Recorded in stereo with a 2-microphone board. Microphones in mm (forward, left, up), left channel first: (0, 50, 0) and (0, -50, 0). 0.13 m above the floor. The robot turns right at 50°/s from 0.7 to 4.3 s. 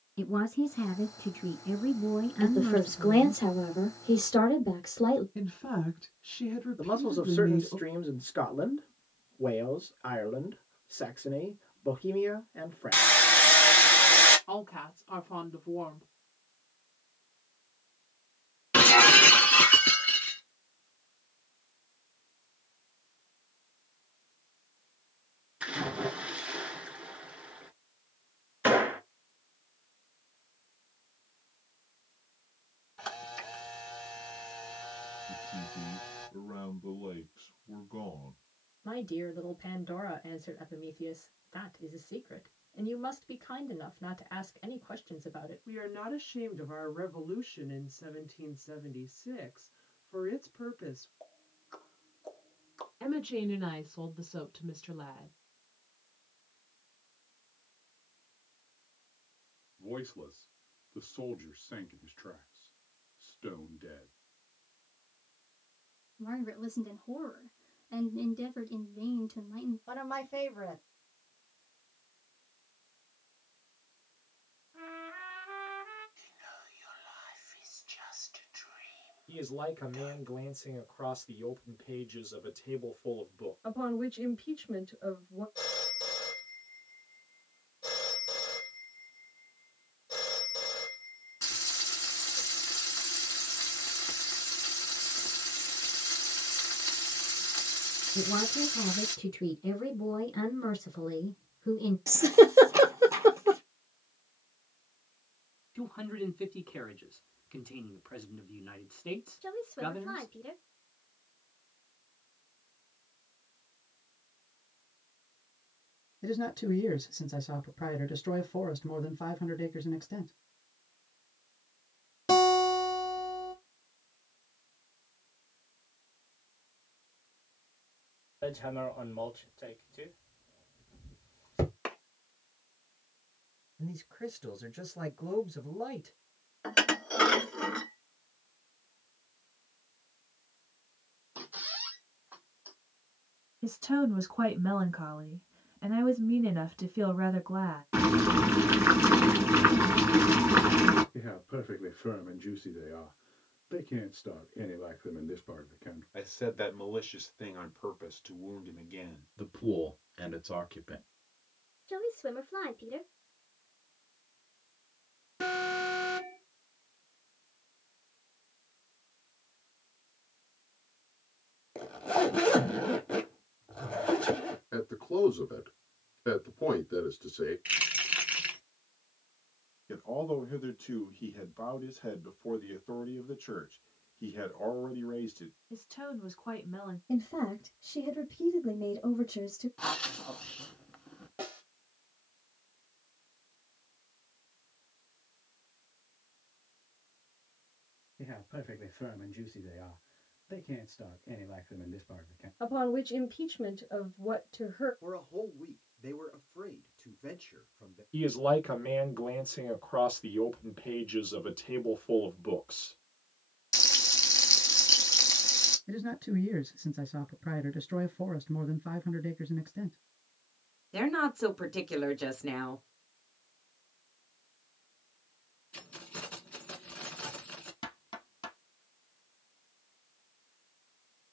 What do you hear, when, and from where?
0.2 s a woman speaking: 25° left (ahead or behind), 1.4 m; by 3.4 s 20° right (ahead or behind), 1.4 m
2.4 s a woman speaking: 5° left, 1.8 m; by 5.2 s 100° left, 1.8 m
5.3 s a woman speaking: 10° left (ahead or behind), 1.1 m
6.8 s a man speaking: 20° left (ahead or behind), 1.6 m
12.9 s hammering: 20° left (ahead or behind), 0.8 m
14.5 s a woman speaking: 20° left (ahead or behind), 1.7 m
18.7 s breaking glass: 15° left (ahead or behind), 0.9 m
25.6 s a splash: 15° right (ahead or behind), 0.7 m
28.6 s a gunshot: 20° right (ahead or behind), 0.7 m
33.0 s a camera shutter: 5° left (ahead or behind), 1.6 m
35.3 s a man speaking: 40° left (ahead or behind), 2 m
38.8 s a woman speaking: 35° left (ahead or behind), 2 m
45.7 s a woman speaking: 20° left (ahead or behind), 1.9 m
51.2 s ticking: 5° left (ahead or behind), 1.0 m
53.0 s a woman speaking: 10° right (ahead or behind), 1.1 m
59.8 s a man speaking: 20° left (ahead or behind), 1.5 m
66.2 s a woman speaking: 35° left (ahead or behind), 1.6 m
69.9 s a woman speaking: 30° left (ahead or behind), 2 m
74.7 s a trumpet: 20° right (ahead or behind), 1.9 m
76.2 s whispering: 25° right (ahead or behind), 1.1 m
79.3 s a man speaking: 25° left (ahead or behind), 1.7 m
83.6 s a woman speaking: 10° left (ahead or behind), 1.3 m
85.5 s a phone ringing: 40° left (ahead or behind), 1.7 m
91.4 s frying: 25° left (ahead or behind), 1.8 m
98.2 s a woman speaking: 40° left (ahead or behind), 2 m
102.1 s a giggle: 30° right (ahead or behind), 0.6 m
105.8 s a man speaking: 15° left (ahead or behind), 1.0 m
109.4 s a woman speaking: 10° left (ahead or behind), 1.6 m
116.2 s a man speaking: 45° left (ahead or behind), 2 m
122.3 s a guitar: 45° left (ahead or behind), 1.8 m
128.4 s hammering: 35° left (ahead or behind), 2 m
131.8 s a clap: 10° left (ahead or behind), 1.1 m
133.8 s a man speaking: 5° right (ahead or behind), 1.5 m
136.6 s dishes clattering: 10° left (ahead or behind), 1.2 m
141.3 s a squeak: 20° right (ahead or behind), 0.6 m
143.6 s a woman speaking: 30° right (ahead or behind), 1.1 m
147.9 s boiling: 25° right (ahead or behind), 1.5 m
151.1 s a man speaking: 15° left (ahead or behind), 1.7 m
156.1 s a man speaking: 20° left (ahead or behind), 1.7 m
159.4 s a man speaking: 10° right (ahead or behind), 1.4 m
161.9 s a woman speaking: 20° left (ahead or behind), 1.9 m
165.4 s an alarm: 5° left (ahead or behind), 2.0 m
171.8 s a zipper: 15° left (ahead or behind), 1.0 m
174.7 s a man speaking: 25° left (ahead or behind), 1.8 m
177.7 s keys jangling: 15° right (ahead or behind), 0.7 m
179.9 s a man speaking: 20° left (ahead or behind), 1.1 m
185.7 s a woman speaking: 15° left (ahead or behind), 1.2 m
187.1 s a woman speaking: 35° left (ahead or behind), 1.5 m
189.8 s breathing: 10° left (ahead or behind), 0.6 m
191.4 s a snare drum: 25° right (ahead or behind), 1.3 m
198.2 s a man speaking: 30° left (ahead or behind), 2.5 m
202.6 s a woman speaking: 40° left (ahead or behind), 1.8 m
205.0 s a man speaking: 10° left (ahead or behind), 1.3 m
208.1 s a man speaking: 15° left (ahead or behind), 1.1 m
213.7 s frying: 35° left (ahead or behind), 0.6 m
215.9 s a man speaking: 10° right (ahead or behind), 1.7 m
220.9 s a woman speaking: 5° right (ahead or behind), 1.1 m
225.7 s keys jangling: 15° left (ahead or behind), 1.1 m
227.8 s knocking: 55° left (ahead or behind), 1.9 m